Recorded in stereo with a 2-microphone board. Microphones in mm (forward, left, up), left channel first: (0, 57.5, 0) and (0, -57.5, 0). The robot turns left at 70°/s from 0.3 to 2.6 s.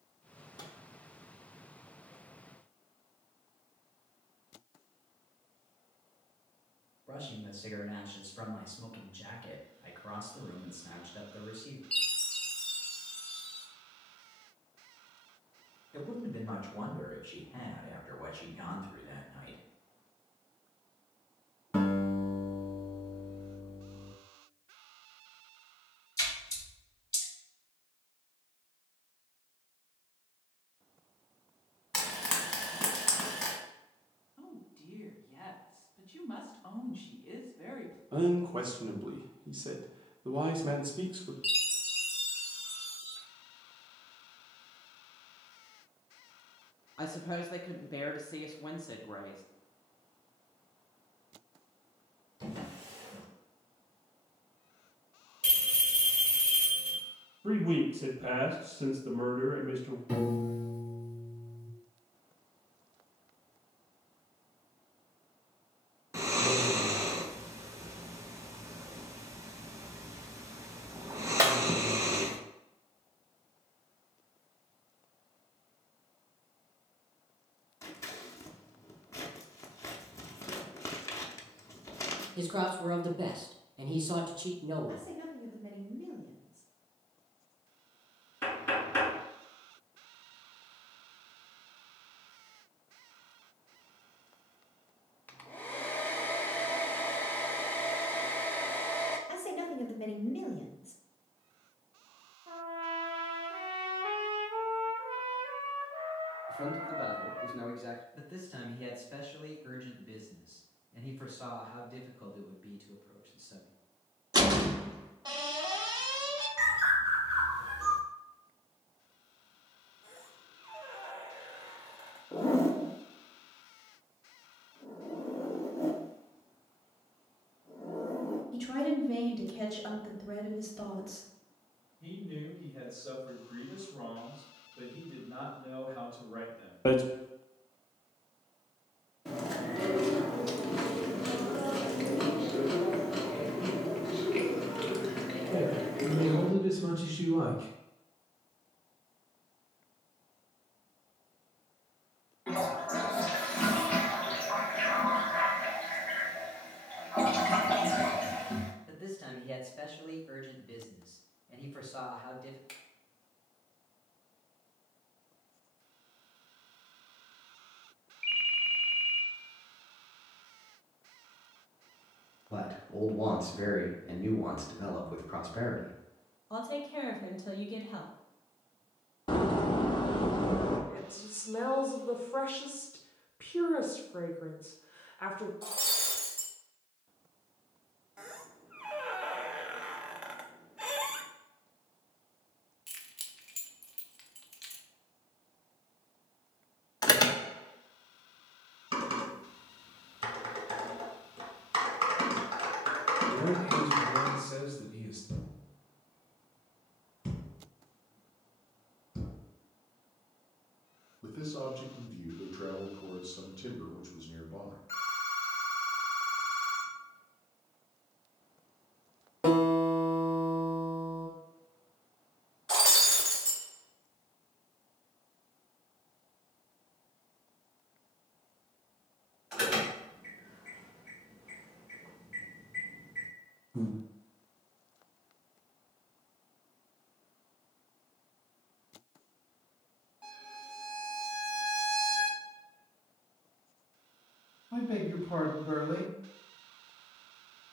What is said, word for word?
Brushing the cigarette ashes from my smoking jacket, I crossed the room and snatched up the receiver. It wouldn't have been much wonder if she had after what she'd gone through that night. Oh dear, yes, but you must own she is very... Unquestionably, he said. The wise man speaks for... I suppose they couldn't bear to see us win, said Grace. Three weeks had passed since the murder, and Mister His crops were of the best, and he sought to cheat no one. I say nothing of the many millions. I say nothing of the many millions. The front of the battle was now exact. But this time he had specially urgent business, and he foresaw how difficult it would be to approach the subject. He tried in vain to catch up the thread of his thoughts. He knew he had suffered grievous wrongs, but he did not know how to right them. But you may hold it as much as you like. But this time he had specially urgent business, and he foresaw how difficult. But old wants vary and new wants develop with prosperity. I'll take care of him till you get help. It smells of the freshest, purest fragrance. After... says that he is... With this object in view, they traveled towards some timber which was nearby. Hmm. I beg your pardon, Burley.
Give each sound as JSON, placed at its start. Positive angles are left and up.
{"t": 0.6, "sound": "a microwave", "side_deg": 40, "distance_m": 0.8}
{"t": 7.1, "sound": "a man speaking", "side_deg": 20, "distance_m": 1.9}
{"t": 11.9, "sound": "a chime", "side_deg": 10, "distance_m": 0.6}
{"t": 15.9, "sound": "a man speaking", "side_deg": 20, "distance_m": 2.5}
{"t": 21.7, "sound": "a guitar", "side_deg": 15, "distance_m": 1.8}
{"t": 26.2, "sound": "a splash", "side_deg": 30, "distance_m": 1.1}
{"t": 31.9, "sound": "frying", "side_deg": 5, "distance_m": 2.0}
{"t": 34.4, "sound": "a woman speaking", "side_deg": 15, "distance_m": 1.3}
{"t": 38.1, "sound": "a man speaking", "side_deg": -45, "distance_m": 1.0}
{"t": 41.4, "sound": "a chime", "side_deg": 60, "distance_m": 0.6}
{"t": 47.0, "sound": "a woman speaking", "side_deg": 35, "distance_m": 0.6}
{"t": 52.4, "sound": "a drawer", "side_deg": -35, "distance_m": 1.4}
{"t": 55.4, "sound": "a bell", "side_deg": 10, "distance_m": 1.5}
{"t": 57.4, "sound": "a man speaking", "side_deg": -55, "distance_m": 1.2}
{"t": 60.1, "sound": "a piano", "side_deg": -10, "distance_m": 2.5}
{"t": 66.1, "sound": "snoring", "side_deg": -25, "distance_m": 0.7}
{"t": 71.4, "sound": "breaking glass", "side_deg": -30, "distance_m": 1.3}
{"t": 77.8, "sound": "scissors", "side_deg": 25, "distance_m": 0.7}
{"t": 82.4, "sound": "a man speaking", "side_deg": -40, "distance_m": 0.8}
{"t": 84.9, "sound": "a woman speaking", "side_deg": -40, "distance_m": 2.0}
{"t": 88.4, "sound": "knocking", "side_deg": 15, "distance_m": 1.7}
{"t": 95.3, "sound": "a hair dryer", "side_deg": 15, "distance_m": 0.5}
{"t": 99.3, "sound": "a woman speaking", "side_deg": 65, "distance_m": 0.9}
{"t": 102.5, "sound": "a trumpet", "side_deg": -50, "distance_m": 0.7}
{"t": 106.5, "sound": "a man speaking", "side_deg": 0, "distance_m": 1.8}
{"t": 108.1, "sound": "a man speaking", "side_deg": -15, "distance_m": 2.0}
{"t": 114.3, "sound": "a door slam", "side_deg": -35, "distance_m": 0.9}
{"t": 116.6, "sound": "a bird", "side_deg": -5, "distance_m": 2.0}
{"t": 120.0, "sound": "a squeak", "side_deg": -35, "distance_m": 1.4}
{"t": 122.3, "sound": "a zipper", "side_deg": 25, "distance_m": 0.7}
{"t": 128.5, "sound": "a woman speaking", "side_deg": 5, "distance_m": 1.9}
{"t": 132.0, "sound": "a man speaking", "side_deg": 0, "distance_m": 2.0}
{"t": 136.8, "sound": "hammering", "side_deg": 30, "distance_m": 0.6}
{"t": 139.2, "sound": "chewing", "side_deg": 0, "distance_m": 1.0}
{"t": 145.5, "sound": "a man speaking", "side_deg": -30, "distance_m": 1.1}
{"t": 152.5, "sound": "a toilet flushing", "side_deg": 10, "distance_m": 1.0}
{"t": 158.8, "sound": "a man speaking", "side_deg": 10, "distance_m": 1.5}
{"t": 162.7, "sound": "a finger snap", "side_deg": 5, "distance_m": 1.2}
{"t": 168.2, "sound": "a ringtone", "side_deg": 0, "distance_m": 0.6}
{"t": 172.5, "sound": "a man speaking", "side_deg": 25, "distance_m": 1.9}
{"t": 176.5, "sound": "a woman speaking", "side_deg": 35, "distance_m": 0.9}
{"t": 179.3, "sound": "a door slam", "side_deg": 45, "distance_m": 0.7}
{"t": 180.9, "sound": "a woman speaking", "side_deg": 15, "distance_m": 1.0}
{"t": 185.6, "sound": "breaking glass", "side_deg": -35, "distance_m": 1.8}
{"t": 188.2, "sound": "a squeak", "side_deg": -10, "distance_m": 0.6}
{"t": 192.9, "sound": "keys jangling", "side_deg": 0, "distance_m": 0.7}
{"t": 197.0, "sound": "an alarm", "side_deg": 35, "distance_m": 0.6}
{"t": 198.9, "sound": "typing on a keyboard", "side_deg": -50, "distance_m": 1.5}
{"t": 203.3, "sound": "a man speaking", "side_deg": 15, "distance_m": 1.3}
{"t": 205.3, "sound": "a thud", "side_deg": 10, "distance_m": 2.5}
{"t": 211.2, "sound": "a man speaking", "side_deg": 30, "distance_m": 1.4}
{"t": 214.9, "sound": "a phone ringing", "side_deg": 30, "distance_m": 2.0}
{"t": 219.4, "sound": "a guitar", "side_deg": -15, "distance_m": 1.6}
{"t": 222.7, "sound": "breaking glass", "side_deg": 5, "distance_m": 2.0}
{"t": 229.5, "sound": "an alarm", "side_deg": -5, "distance_m": 2.5}
{"t": 233.7, "sound": "breathing", "side_deg": -15, "distance_m": 2.0}
{"t": 240.2, "sound": "a violin", "side_deg": -10, "distance_m": 1.0}
{"t": 244.7, "sound": "a man speaking", "side_deg": 15, "distance_m": 1.4}